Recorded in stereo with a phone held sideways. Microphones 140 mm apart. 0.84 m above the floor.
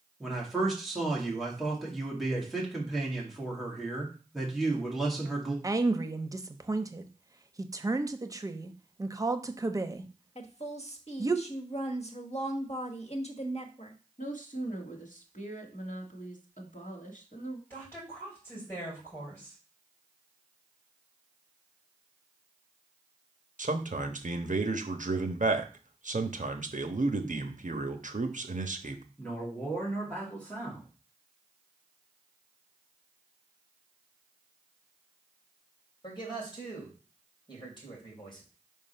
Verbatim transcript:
When I first saw you, I thought that you would be a fit companion for her here, that you would lessen her gl- Angry and disappointed, he turned to the tree and called to Kobe. At full speed, you... she runs her long body into the network. No sooner were the spirit monopolies abolished than the... Doctor Crofts is there, of course. Sometimes the invaders were driven back. Sometimes they eluded the Imperial troops and escaped. Nor war nor battle sound. Forgive us too, he heard two or three voices.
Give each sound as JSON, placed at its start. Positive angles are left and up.
{"t": 0.2, "sound": "a man speaking", "side_deg": 0, "distance_m": 2.0}
{"t": 5.6, "sound": "a woman speaking", "side_deg": -25, "distance_m": 0.7}
{"t": 10.3, "sound": "a woman speaking", "side_deg": 50, "distance_m": 1.2}
{"t": 14.2, "sound": "a woman speaking", "side_deg": 70, "distance_m": 1.7}
{"t": 17.7, "sound": "a woman speaking", "side_deg": 20, "distance_m": 4.0}
{"t": 23.6, "sound": "a man speaking", "side_deg": -65, "distance_m": 0.9}
{"t": 29.2, "sound": "a man speaking", "side_deg": 10, "distance_m": 2.5}
{"t": 36.0, "sound": "a man speaking", "side_deg": 35, "distance_m": 3.5}